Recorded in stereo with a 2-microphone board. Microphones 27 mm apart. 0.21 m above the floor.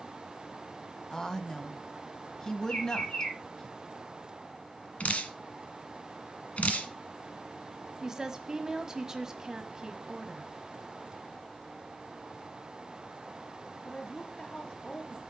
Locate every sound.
1.1 s a woman speaking: 20° left (ahead or behind), 1.0 m
2.7 s a bird: 60° left (ahead or behind), 6 m
5.0 s dripping: 55° left (ahead or behind), 1.3 m
8.0 s a woman speaking: 25° right (ahead or behind), 1.2 m
13.8 s a woman speaking: 25° left (ahead or behind), 1.2 m